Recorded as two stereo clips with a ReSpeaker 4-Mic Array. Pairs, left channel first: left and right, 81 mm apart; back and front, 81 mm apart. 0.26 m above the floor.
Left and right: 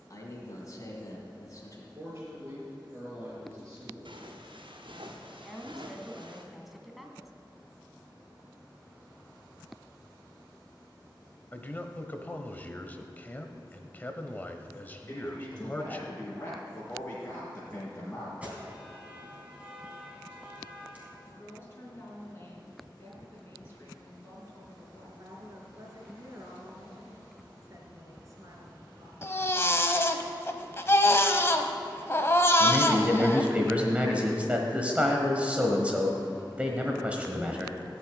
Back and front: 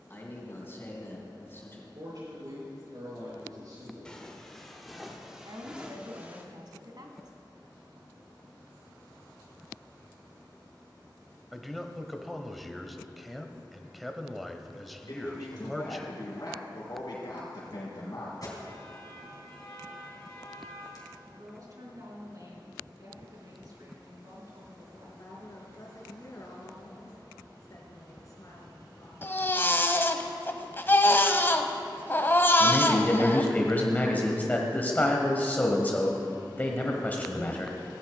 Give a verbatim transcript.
Eileen got said that it's such a Fortunately, the airline isn't suing. Airline said the other cancelled it out. I do not look upon those years of camp and cabin life as years of hardship. Before we have to take them out. The girls turned down the lane, left the main street, and phoned home for help. Rather a pleasant year all alone, said Millie, smiling at the Amazing in their newspapers and magazines that the style is so-and-so. They never question the matter.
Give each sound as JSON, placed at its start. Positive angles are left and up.
{"t": 0.1, "sound": "a man speaking", "azimuth_deg": 130, "distance_m": 2.5}
{"t": 1.9, "sound": "a man speaking", "azimuth_deg": -20, "distance_m": 5.0}
{"t": 4.0, "sound": "footsteps", "azimuth_deg": -100, "distance_m": 3.0}
{"t": 5.4, "sound": "a woman speaking", "azimuth_deg": 0, "distance_m": 1.8}
{"t": 11.5, "sound": "a man speaking", "azimuth_deg": 90, "distance_m": 0.9}
{"t": 15.1, "sound": "a man speaking", "azimuth_deg": 150, "distance_m": 3.5}
{"t": 18.4, "sound": "an alarm", "azimuth_deg": -160, "distance_m": 3.5}
{"t": 21.3, "sound": "a woman speaking", "azimuth_deg": 35, "distance_m": 4.0}
{"t": 25.2, "sound": "a woman speaking", "azimuth_deg": -140, "distance_m": 3.5}
{"t": 29.2, "sound": "a baby crying", "azimuth_deg": 135, "distance_m": 0.9}
{"t": 32.6, "sound": "a man speaking", "azimuth_deg": -145, "distance_m": 1.2}